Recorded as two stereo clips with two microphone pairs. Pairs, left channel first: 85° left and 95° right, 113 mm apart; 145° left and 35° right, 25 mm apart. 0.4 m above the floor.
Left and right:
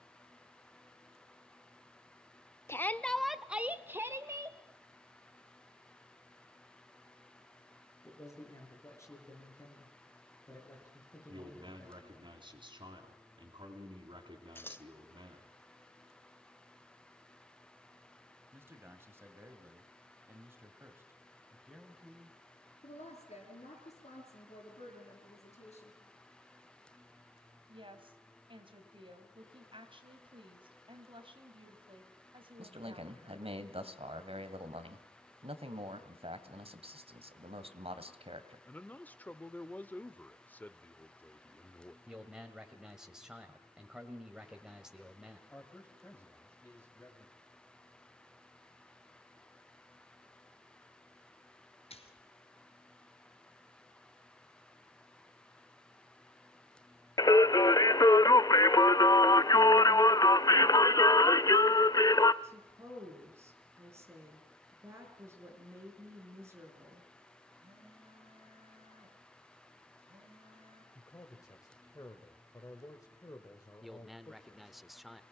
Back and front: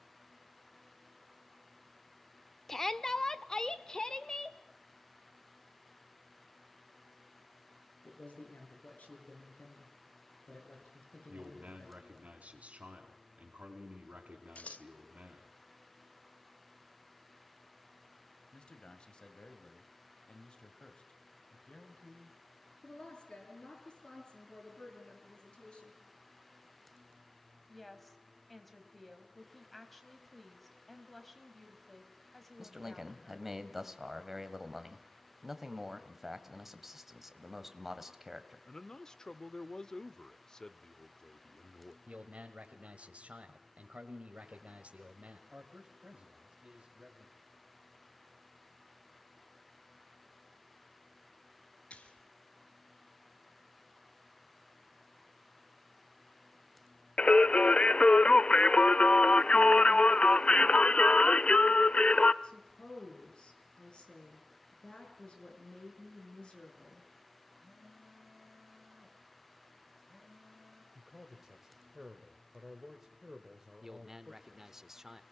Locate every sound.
2.7 s a shout: 80° left, 0.8 m; by 4.6 s 155° right, 1.4 m
8.0 s a man speaking: 150° left, 6.5 m
11.3 s a man speaking: 55° right, 3.5 m
14.6 s scissors: 155° left, 0.6 m
18.5 s a man speaking: 165° right, 1.9 m
21.5 s a man speaking: straight behind, 3 m
22.8 s a woman speaking: 105° left, 7 m
27.7 s a woman speaking: 130° right, 3 m
32.6 s a man speaking: 115° right, 2 m
38.7 s a man speaking: 135° left, 0.8 m
42.1 s a man speaking: 15° right, 1.7 m
45.5 s a man speaking: 15° left, 2.5 m
51.9 s a splash: 110° left, 2.5 m
57.2 s singing: 125° left, 0.7 m
62.4 s a woman speaking: 165° right, 6 m
67.5 s a phone buzzing: 135° right, 8 m
71.0 s a man speaking: 40° left, 1.8 m
73.8 s a man speaking: 10° right, 1.1 m